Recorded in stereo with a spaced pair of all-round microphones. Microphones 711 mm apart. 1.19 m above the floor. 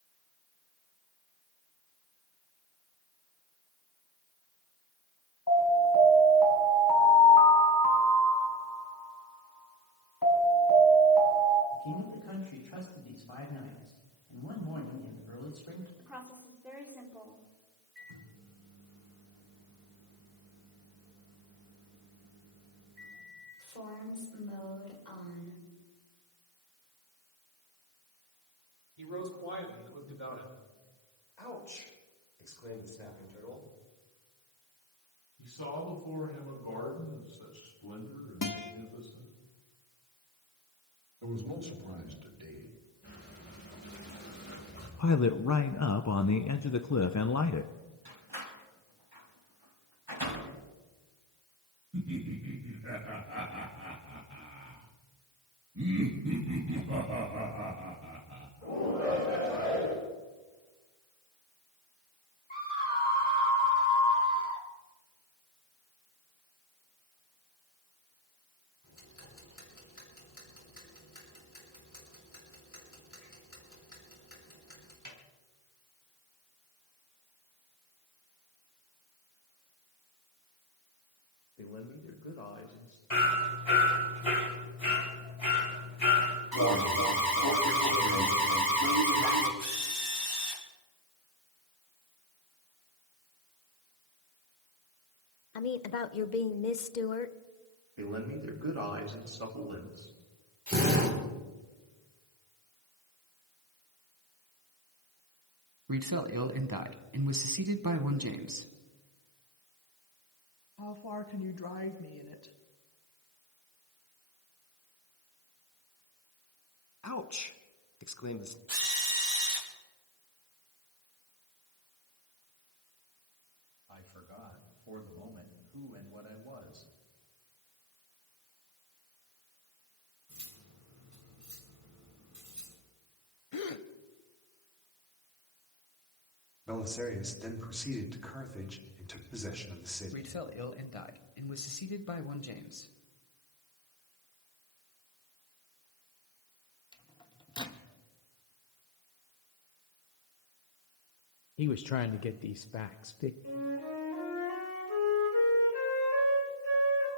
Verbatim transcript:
The king of the country trusted these five knights, and one morning in the early spring... The process is very simple. Forms mode on. He rose quietly and looked about him. Ouch! Exclaimed the snapping turtle. He saw before him a garden of such splendor and magnificence. There was no surprise today. Pilot ran up on the edge of the cliff and lighted. They lend me their good eyes and I mean, about your being Miss Stewart. They lend me their good eyes and supple limbs. Reed fell ill and died, and was succeeded by one James. How far can you drive me in it? Ouch! Exclaimed the... I forgot, for the moment, who and what I was. Belisarius then proceeded to Carthage and took possession of the city. Reed fell ill and died, and was succeeded by one James. He was trying to get these facts fixed.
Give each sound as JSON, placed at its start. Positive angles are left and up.
{"t": 5.5, "sound": "an alarm", "side_deg": 30, "distance_m": 7.5}
{"t": 11.7, "sound": "a man speaking", "side_deg": 40, "distance_m": 3.0}
{"t": 16.0, "sound": "a woman speaking", "side_deg": 0, "distance_m": 3.5}
{"t": 17.9, "sound": "a microwave", "side_deg": -75, "distance_m": 3.5}
{"t": 23.6, "sound": "a woman speaking", "side_deg": 90, "distance_m": 4.5}
{"t": 29.0, "sound": "a man speaking", "side_deg": -40, "distance_m": 5.5}
{"t": 31.4, "sound": "a man speaking", "side_deg": 75, "distance_m": 4.5}
{"t": 35.4, "sound": "a man speaking", "side_deg": 40, "distance_m": 3.5}
{"t": 38.4, "sound": "a guitar", "side_deg": 25, "distance_m": 1.3}
{"t": 41.2, "sound": "a man speaking", "side_deg": -40, "distance_m": 4.0}
{"t": 43.0, "sound": "breathing", "side_deg": 15, "distance_m": 5.5}
{"t": 45.0, "sound": "a man speaking", "side_deg": 25, "distance_m": 0.5}
{"t": 48.0, "sound": "a door slam", "side_deg": -35, "distance_m": 4.5}
{"t": 51.9, "sound": "laughter", "side_deg": -20, "distance_m": 2.5}
{"t": 58.6, "sound": "a shout", "side_deg": 75, "distance_m": 7.5}
{"t": 62.5, "sound": "a scream", "side_deg": 10, "distance_m": 3.0}
{"t": 68.8, "sound": "ticking", "side_deg": 25, "distance_m": 7.5}
{"t": 75.0, "sound": "a snare drum", "side_deg": -25, "distance_m": 3.0}
{"t": 81.6, "sound": "a man speaking", "side_deg": 65, "distance_m": 1.4}
{"t": 83.1, "sound": "hammering", "side_deg": 40, "distance_m": 5.5}
{"t": 86.5, "sound": "an alarm", "side_deg": -30, "distance_m": 3.0}
{"t": 89.6, "sound": "a drill", "side_deg": -35, "distance_m": 5.5}
{"t": 95.5, "sound": "a woman speaking", "side_deg": 85, "distance_m": 0.9}
{"t": 98.0, "sound": "a man speaking", "side_deg": -40, "distance_m": 2.5}
{"t": 100.7, "sound": "a drill", "side_deg": -10, "distance_m": 4.5}
{"t": 105.9, "sound": "a man speaking", "side_deg": -30, "distance_m": 1.2}
{"t": 110.8, "sound": "a woman speaking", "side_deg": 35, "distance_m": 1.1}
{"t": 117.0, "sound": "a man speaking", "side_deg": 25, "distance_m": 0.8}
{"t": 118.7, "sound": "a drill", "side_deg": -40, "distance_m": 2.5}
{"t": 123.9, "sound": "a man speaking", "side_deg": -45, "distance_m": 2.5}
{"t": 130.3, "sound": "cutlery clinking", "side_deg": -25, "distance_m": 6.0}
{"t": 133.5, "sound": "a gasp", "side_deg": 50, "distance_m": 0.8}
{"t": 136.7, "sound": "a man speaking", "side_deg": 0, "distance_m": 3.0}
{"t": 140.1, "sound": "a man speaking", "side_deg": 50, "distance_m": 1.2}
{"t": 146.9, "sound": "a microwave", "side_deg": 5, "distance_m": 0.9}
{"t": 151.6, "sound": "a man speaking", "side_deg": 80, "distance_m": 0.7}
{"t": 153.4, "sound": "a flute", "side_deg": 35, "distance_m": 6.5}